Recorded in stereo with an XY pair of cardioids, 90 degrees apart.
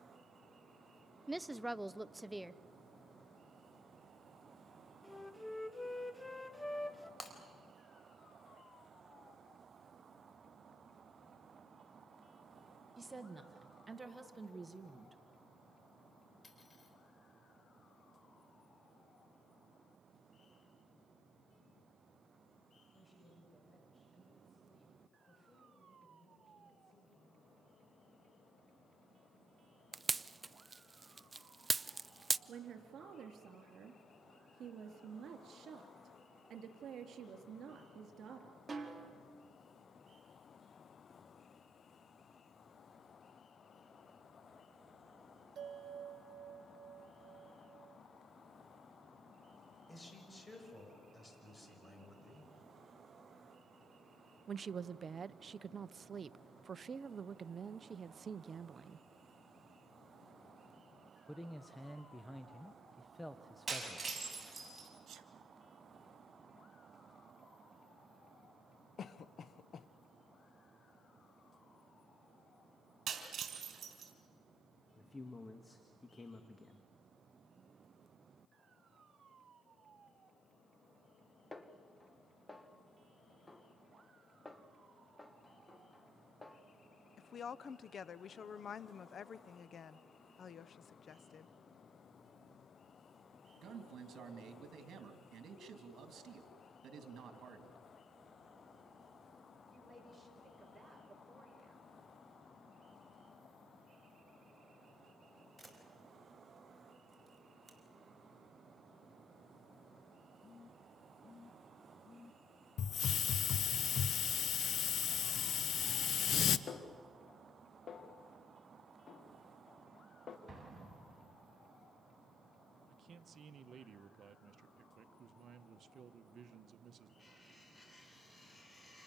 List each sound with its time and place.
1.3 s a woman speaking: 10° right, 0.8 m
5.0 s a flute: 10° left, 1.4 m
7.2 s breaking glass: 20° left, 4 m
13.0 s a woman speaking: 25° right, 1.8 m
16.4 s cutlery clinking: 35° left, 4 m
22.9 s a woman speaking: 15° left, 7.5 m
29.9 s a pop: 25° right, 0.6 m
32.5 s a woman speaking: 70° right, 4 m
38.7 s a snare drum: 25° right, 4 m
45.5 s a bell: 65° right, 3 m
49.9 s a man speaking: 20° left, 7 m
54.5 s a woman speaking: 45° right, 0.8 m
61.3 s a man speaking: 5° left, 1.3 m
63.7 s breaking glass: 25° right, 8 m
65.1 s a sneeze: 70° right, 2.5 m
69.0 s a cough: 55° left, 0.9 m
73.1 s breaking glass: 65° right, 4.5 m
75.0 s a man speaking: 20° left, 1.9 m
81.5 s a snare drum: 15° left, 1.7 m
87.2 s a woman speaking: 55° left, 0.8 m
93.6 s a man speaking: 70° right, 3 m
99.7 s a woman speaking: 15° right, 8 m
105.6 s a camera shutter: 5° right, 5 m
110.4 s a phone buzzing: 35° left, 1.9 m
112.8 s a hiss: 65° left, 0.9 m
116.7 s a snare drum: 55° left, 1.9 m
120.5 s an explosion: 25° right, 7 m
122.9 s a man speaking: 60° right, 1.3 m
127.2 s cutlery clinking: 20° left, 8.5 m